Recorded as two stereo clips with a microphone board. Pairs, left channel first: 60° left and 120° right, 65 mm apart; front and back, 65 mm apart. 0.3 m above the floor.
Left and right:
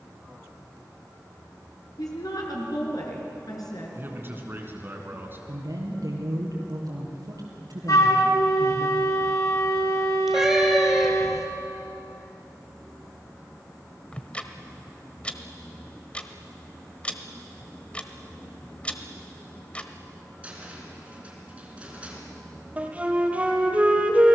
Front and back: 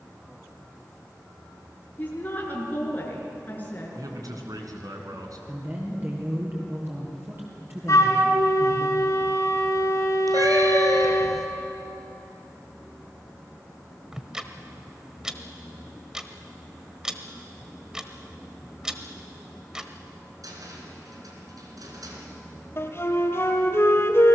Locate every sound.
2.0 s a woman speaking: 60° left, 5 m
3.9 s a man speaking: 175° right, 4 m
5.5 s a woman speaking: 125° right, 6 m
7.9 s a flute: 35° left, 3 m
10.3 s a cat meowing: 155° left, 3 m
14.1 s ticking: 110° left, 1.2 m
20.4 s a cupboard door: 170° left, 4 m
22.8 s a flute: 50° right, 2.5 m